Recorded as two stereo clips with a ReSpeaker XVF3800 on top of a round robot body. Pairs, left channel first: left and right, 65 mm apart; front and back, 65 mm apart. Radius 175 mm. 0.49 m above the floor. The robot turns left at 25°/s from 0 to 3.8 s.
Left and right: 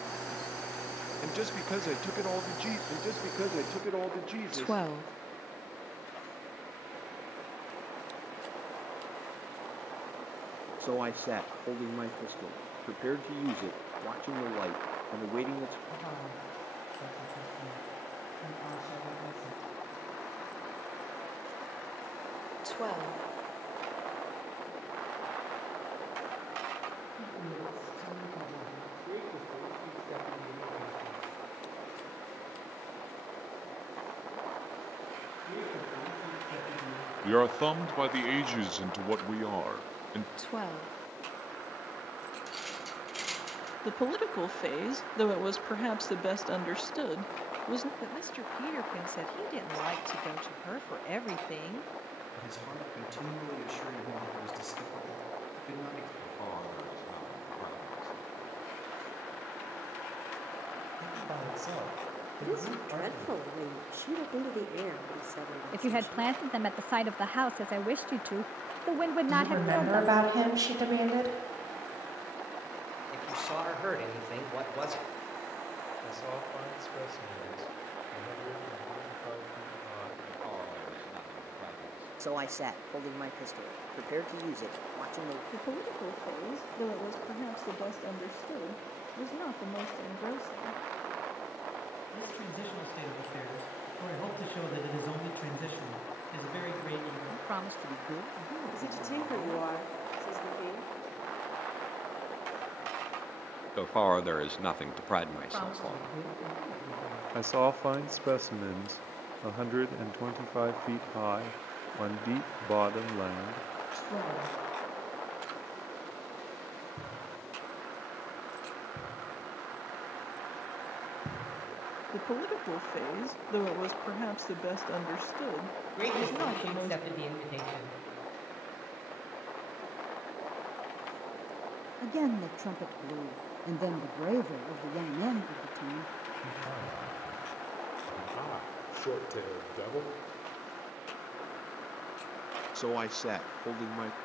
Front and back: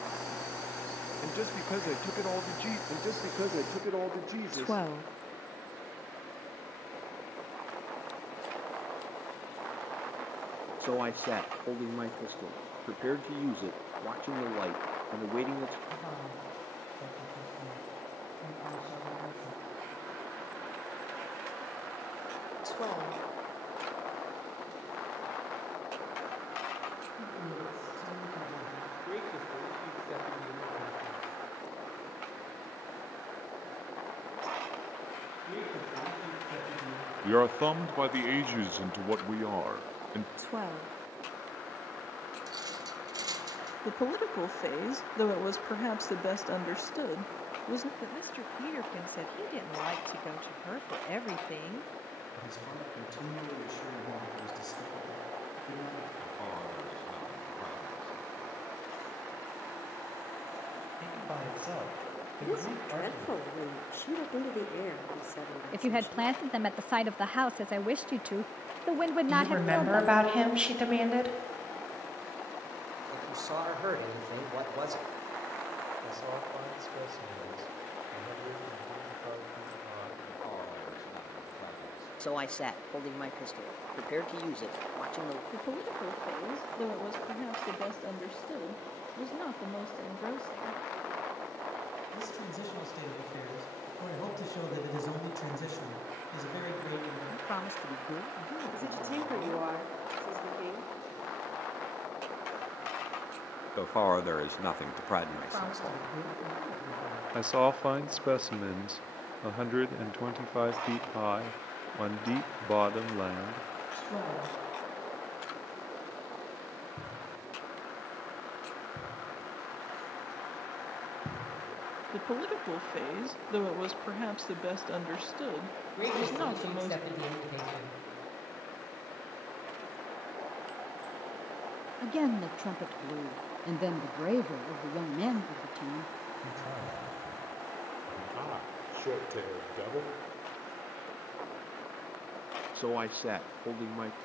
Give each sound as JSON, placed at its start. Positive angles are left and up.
{"t": 1.2, "sound": "a man speaking", "azimuth_deg": 5, "distance_m": 0.7}
{"t": 2.9, "sound": "a man speaking", "azimuth_deg": -140, "distance_m": 1.4}
{"t": 4.5, "sound": "a woman speaking", "azimuth_deg": 25, "distance_m": 0.7}
{"t": 10.8, "sound": "a man speaking", "azimuth_deg": -135, "distance_m": 1.1}
{"t": 15.9, "sound": "a woman speaking", "azimuth_deg": 60, "distance_m": 3.0}
{"t": 22.6, "sound": "a woman speaking", "azimuth_deg": 5, "distance_m": 3.5}
{"t": 27.1, "sound": "a woman speaking", "azimuth_deg": 140, "distance_m": 4.5}
{"t": 29.1, "sound": "a man speaking", "azimuth_deg": -85, "distance_m": 3.0}
{"t": 35.5, "sound": "a man speaking", "azimuth_deg": -110, "distance_m": 8.0}
{"t": 37.2, "sound": "a man speaking", "azimuth_deg": -165, "distance_m": 0.9}
{"t": 40.4, "sound": "a woman speaking", "azimuth_deg": 155, "distance_m": 1.6}
{"t": 42.5, "sound": "a rattle", "azimuth_deg": 180, "distance_m": 1.6}
{"t": 43.9, "sound": "a woman speaking", "azimuth_deg": 10, "distance_m": 1.1}
{"t": 48.0, "sound": "a woman speaking", "azimuth_deg": 35, "distance_m": 1.1}
{"t": 52.4, "sound": "a man speaking", "azimuth_deg": -5, "distance_m": 5.5}
{"t": 56.2, "sound": "a man speaking", "azimuth_deg": 75, "distance_m": 5.0}
{"t": 61.0, "sound": "a man speaking", "azimuth_deg": -110, "distance_m": 4.5}
{"t": 62.4, "sound": "a woman speaking", "azimuth_deg": -50, "distance_m": 2.5}
{"t": 65.7, "sound": "a woman speaking", "azimuth_deg": -125, "distance_m": 0.7}
{"t": 69.3, "sound": "a woman speaking", "azimuth_deg": -105, "distance_m": 4.5}
{"t": 73.1, "sound": "a man speaking", "azimuth_deg": -170, "distance_m": 3.0}
{"t": 76.0, "sound": "a man speaking", "azimuth_deg": 180, "distance_m": 3.5}
{"t": 80.2, "sound": "a man speaking", "azimuth_deg": -25, "distance_m": 6.0}
{"t": 82.2, "sound": "a man speaking", "azimuth_deg": -70, "distance_m": 0.9}
{"t": 85.5, "sound": "a woman speaking", "azimuth_deg": 70, "distance_m": 1.8}
{"t": 92.1, "sound": "a man speaking", "azimuth_deg": 30, "distance_m": 4.5}
{"t": 97.3, "sound": "a man speaking", "azimuth_deg": -40, "distance_m": 0.9}
{"t": 98.7, "sound": "a woman speaking", "azimuth_deg": 130, "distance_m": 2.5}
{"t": 103.8, "sound": "a man speaking", "azimuth_deg": 25, "distance_m": 0.9}
{"t": 105.3, "sound": "a man speaking", "azimuth_deg": -160, "distance_m": 3.5}
{"t": 107.3, "sound": "a man speaking", "azimuth_deg": -115, "distance_m": 0.9}
{"t": 113.9, "sound": "a woman speaking", "azimuth_deg": 60, "distance_m": 9.5}
{"t": 117.0, "sound": "a thud", "azimuth_deg": -80, "distance_m": 7.0}
{"t": 122.1, "sound": "a woman speaking", "azimuth_deg": 115, "distance_m": 0.9}
{"t": 126.0, "sound": "a man speaking", "azimuth_deg": 30, "distance_m": 4.5}
{"t": 132.0, "sound": "a woman speaking", "azimuth_deg": -110, "distance_m": 1.0}
{"t": 136.4, "sound": "a man speaking", "azimuth_deg": -150, "distance_m": 5.0}
{"t": 138.3, "sound": "a man speaking", "azimuth_deg": 130, "distance_m": 3.0}
{"t": 142.8, "sound": "a man speaking", "azimuth_deg": 165, "distance_m": 0.7}